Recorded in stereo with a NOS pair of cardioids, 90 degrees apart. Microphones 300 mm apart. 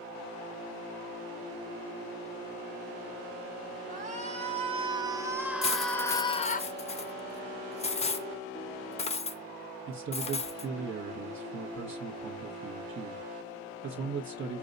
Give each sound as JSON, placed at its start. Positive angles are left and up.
{"t": 3.9, "sound": "a shout", "azimuth_deg": -25, "distance_m": 1.7}
{"t": 5.6, "sound": "cutlery clinking", "azimuth_deg": 20, "distance_m": 0.7}
{"t": 9.9, "sound": "a man speaking", "azimuth_deg": -40, "distance_m": 1.2}